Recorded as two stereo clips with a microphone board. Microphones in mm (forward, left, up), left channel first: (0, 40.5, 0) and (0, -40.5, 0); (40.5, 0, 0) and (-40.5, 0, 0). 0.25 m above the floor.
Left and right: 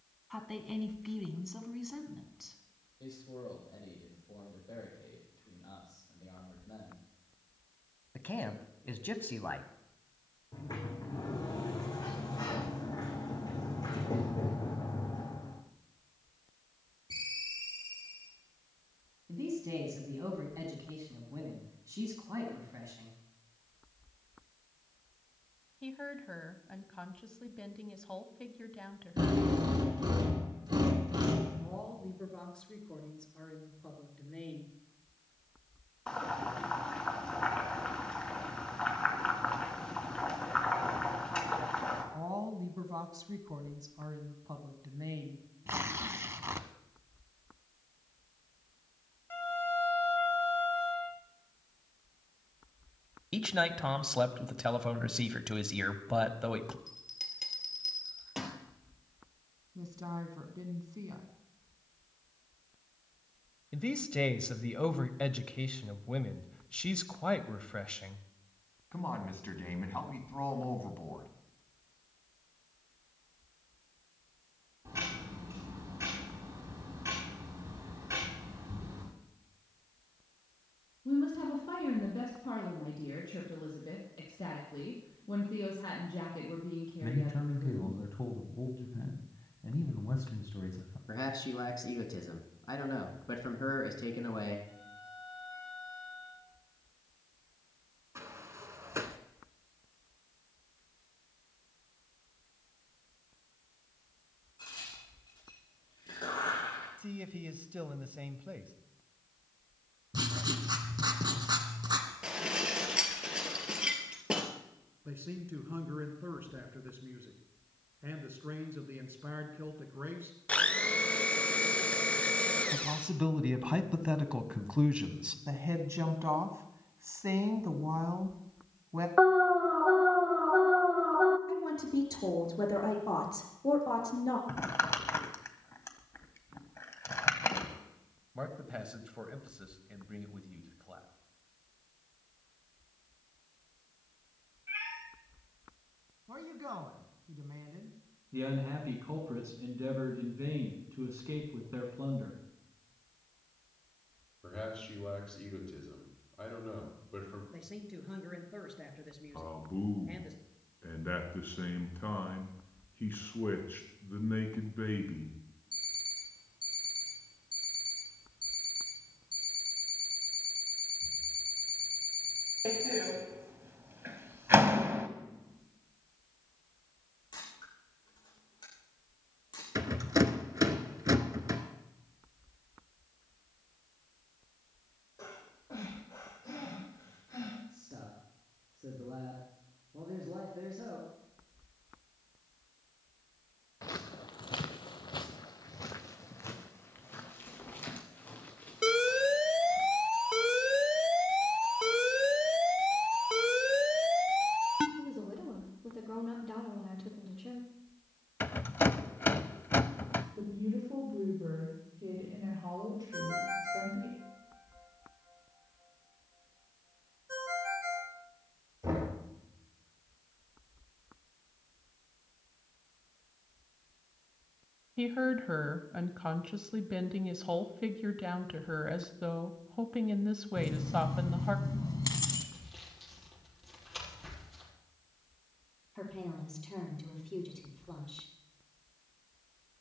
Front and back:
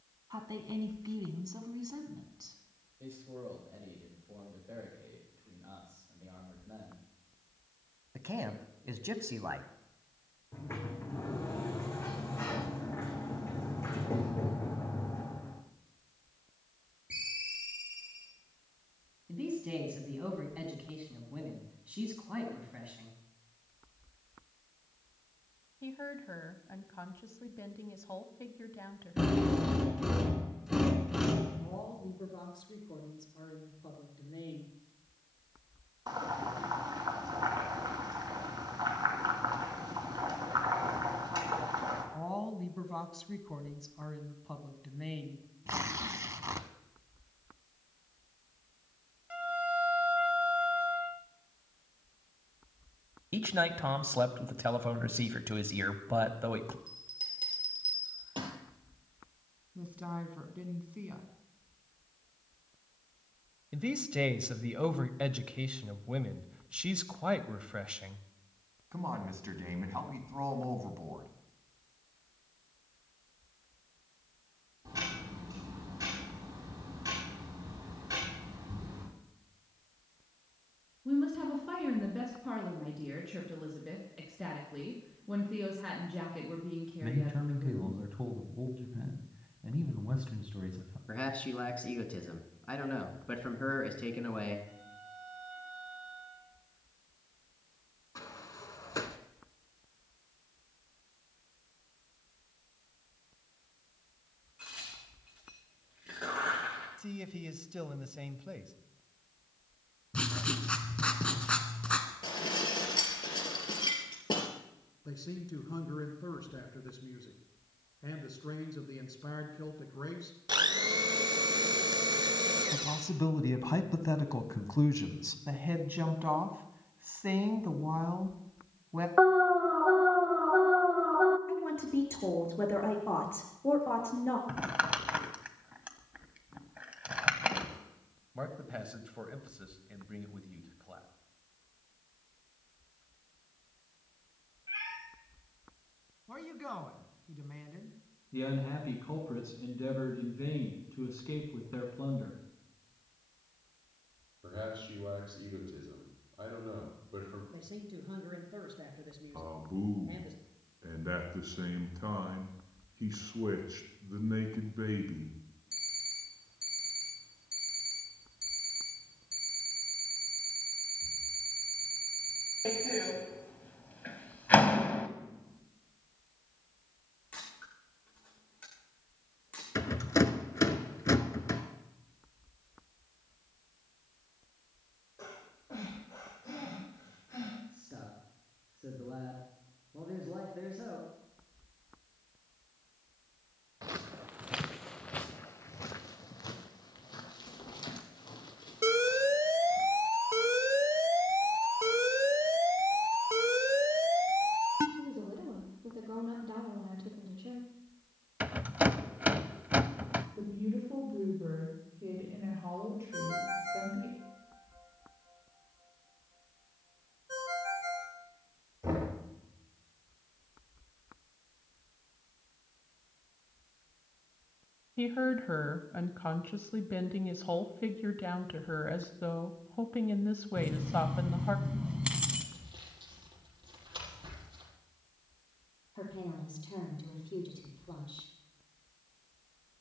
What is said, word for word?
Had they any feelings of resentment? A swirl eddied and formed a barricade between us and the armored men. The camp is gypsy-like. These days of the over-education of women, she's quite refreshing. He heard her, unconsciously bending his whole figure down to her. All LibriVox recordings are in the public domain. All LibriVox recordings are in the public domain. Each night Tom slept with the telephone receiver to his ear, but though it... Mister Ivor didn't see us. In these days of the over-education of women, she's quite refreshing. Come on, Mister Damon, help me throw him overboard. We must have a fire in the best parlor, my dear, chirped Elizabeth, ecstatically, when Theo's hat and jacket were being carried Many out charming of the room. Tales are told of old Japan, and even Western stories have found. Perhaps she lacks egotism. I don't know, but from her is taken away. See if he is still in the same place. They seem to hunger and thirst after this music, and the strains of the inspired Celtic race. The possibility of hypothetical conclusions. The head jumped off, saying the while wet. I want to be told whether I ought or ought not. Mark the passage for emphasis and bring it with you to class. Where are you going? He demanded. The unhappy culprits endeavored in vain to escape with their plunder. Perhaps she lacks egotism. I don't know, but from... They seem to hunger and thirst after this music. Ah, boo. And, this... and at the same time, he switched the naked baby. Take two. Stop, said the lad. While there's life, there's hope. He was a widower with a grown-up daughter when I took him to church. The beautiful bluebird hid in a hollow tree spent the He heard her, unconsciously bending his whole figure down to her as though hoping in this way to soften the heart. Her paleness turned to a fugitive flush.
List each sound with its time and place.
0.3 s a woman speaking: 175° right, 1.9 m
3.0 s a man speaking: 120° left, 9 m
8.2 s a man speaking: 145° left, 1.3 m
10.5 s a sliding door: 55° left, 3 m
17.1 s a ringtone: 105° left, 10 m
19.3 s a man speaking: 110° right, 2.5 m
25.8 s a woman speaking: 20° left, 1.3 m
29.2 s a drill: 95° right, 3.5 m
31.6 s a woman speaking: 15° left, 4.5 m
36.1 s boiling: 170° left, 3.5 m
42.1 s a woman speaking: 85° right, 2 m
45.7 s tearing paper: 135° right, 0.8 m
49.3 s a violin: 120° left, 1.0 m
53.3 s a man speaking: 160° right, 1.1 m
56.9 s a bell: 175° right, 3 m
59.8 s a woman speaking: 110° right, 2.0 m
63.7 s a man speaking: 140° left, 0.9 m
68.9 s a man speaking: 145° left, 2 m
74.8 s ticking: 135° right, 10 m
81.0 s a woman speaking: 95° left, 3.5 m
87.0 s a man speaking: 115° left, 1.6 m
91.1 s a man speaking: 70° left, 2.5 m
94.7 s a violin: 105° left, 9 m
98.2 s a sliding door: 40° right, 1.1 m
104.6 s a crack: 105° left, 9 m
107.0 s a man speaking: 120° right, 0.9 m
110.1 s writing: 75° right, 1.8 m
112.2 s dishes clattering: 10° right, 3.5 m
115.0 s a man speaking: 30° right, 2.5 m
120.5 s a blender: 165° left, 1.2 m
122.7 s a man speaking: 15° right, 1.5 m
125.5 s a woman speaking: 125° right, 1.8 m
129.2 s an alarm: 145° right, 0.8 m
131.5 s a woman speaking: 60° left, 4.5 m
134.5 s crumpling: 120° left, 1.5 m
138.3 s a man speaking: 135° right, 1.5 m
144.7 s a cat meowing: 140° right, 7.5 m
146.3 s a man speaking: 85° right, 1.9 m
148.3 s a man speaking: 45° right, 2.5 m
154.4 s a man speaking: 175° left, 7 m
157.5 s a man speaking: 170° right, 3.5 m
159.3 s a man speaking: 155° left, 3 m
165.7 s an alarm clock: 100° right, 6.5 m
172.7 s a door slam: 55° right, 1.2 m
177.3 s a camera shutter: 75° left, 8.5 m
179.8 s a rattle: 45° right, 1.2 m
185.2 s breathing: 50° left, 8 m
187.7 s a man speaking: 110° right, 4 m
193.8 s footsteps: 140° left, 1.3 m; by 199.8 s 20° left, 5.5 m
198.8 s an alarm: 160° right, 0.9 m
205.0 s a woman speaking: straight behind, 6.5 m
208.4 s a rattle: 130° left, 0.6 m
210.3 s a woman speaking: 125° right, 6.5 m
213.1 s a ringtone: 145° right, 3 m
218.8 s knocking: 130° right, 5.5 m
225.0 s a woman speaking: 20° right, 1.0 m
230.6 s keys jangling: 110° left, 1.5 m
232.5 s sawing: 175° right, 6.5 m
235.9 s a woman speaking: 10° left, 6 m